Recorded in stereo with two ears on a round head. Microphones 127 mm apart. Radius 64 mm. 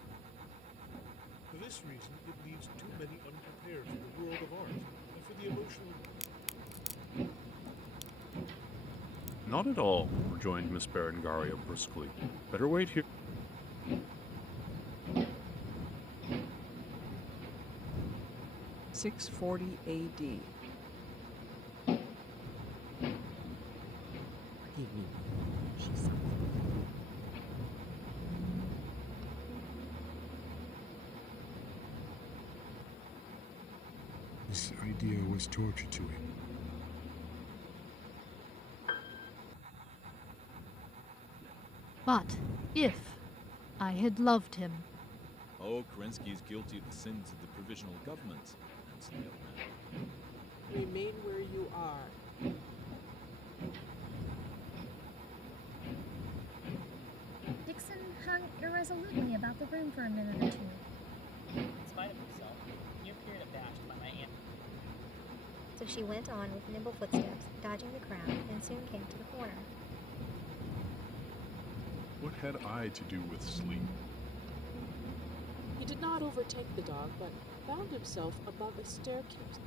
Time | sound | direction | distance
1.5 | a man speaking | 60° left (ahead or behind) | ?
6.0 | a crack | centre (ahead or behind) | ?
9.5 | a man speaking | 15° left (ahead or behind) | ?
18.9 | a woman speaking | 5° right (ahead or behind) | ?
24.6 | a woman speaking | 80° right | ?
34.5 | a man speaking | 85° left | ?
38.9 | a piano | 35° left (ahead or behind) | ?
42.1 | a woman speaking | 5° left (ahead or behind) | ?
45.6 | a man speaking | centre (ahead or behind) | ?
50.7 | a woman speaking | 35° left (ahead or behind) | ?
57.7 | a woman speaking | 70° right (ahead or behind) | ?
61.8 | a man speaking | 45° left (ahead or behind) | ?
65.8 | a woman speaking | 10° right (ahead or behind) | ?
72.2 | a man speaking | 5° right (ahead or behind) | ?
75.8 | a woman speaking | 30° right (ahead or behind) | ?